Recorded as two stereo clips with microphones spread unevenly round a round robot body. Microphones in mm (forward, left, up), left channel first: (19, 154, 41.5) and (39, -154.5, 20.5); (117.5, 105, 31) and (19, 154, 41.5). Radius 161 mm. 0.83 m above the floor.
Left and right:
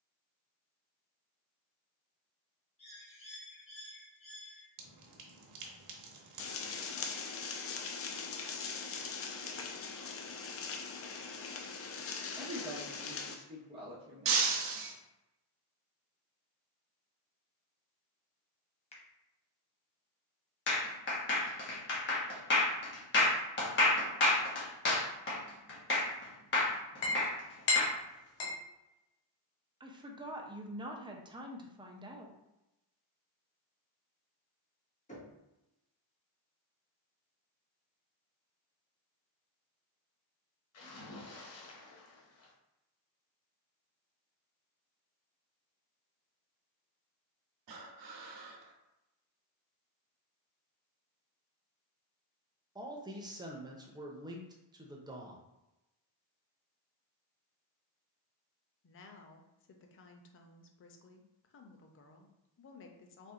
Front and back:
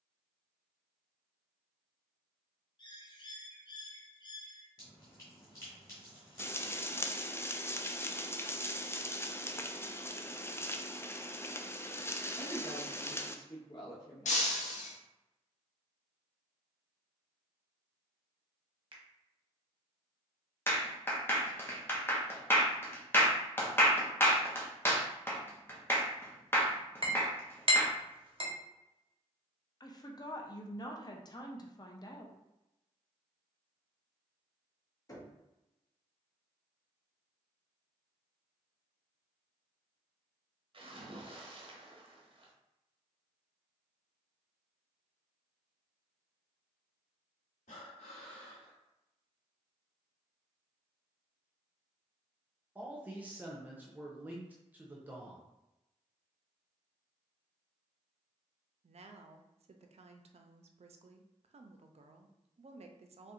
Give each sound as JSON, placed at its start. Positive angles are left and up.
{"t": 2.8, "sound": "a bird", "azimuth_deg": 25, "distance_m": 1.0}
{"t": 4.8, "sound": "dripping", "azimuth_deg": -100, "distance_m": 0.7}
{"t": 6.4, "sound": "frying", "azimuth_deg": 45, "distance_m": 0.6}
{"t": 12.4, "sound": "a woman speaking", "azimuth_deg": -25, "distance_m": 1.1}
{"t": 14.2, "sound": "breaking glass", "azimuth_deg": -35, "distance_m": 0.7}
{"t": 18.9, "sound": "a finger snap", "azimuth_deg": 160, "distance_m": 0.8}
{"t": 20.7, "sound": "a clap", "azimuth_deg": 40, "distance_m": 1.3}
{"t": 27.0, "sound": "a clink", "azimuth_deg": 110, "distance_m": 1.3}
{"t": 29.8, "sound": "a woman speaking", "azimuth_deg": -25, "distance_m": 0.6}
{"t": 35.1, "sound": "knocking", "azimuth_deg": 25, "distance_m": 1.6}
{"t": 40.7, "sound": "a splash", "azimuth_deg": 125, "distance_m": 1.0}
{"t": 47.7, "sound": "breathing", "azimuth_deg": -65, "distance_m": 0.9}
{"t": 52.8, "sound": "a man speaking", "azimuth_deg": -140, "distance_m": 0.6}
{"t": 58.8, "sound": "a woman speaking", "azimuth_deg": 145, "distance_m": 0.5}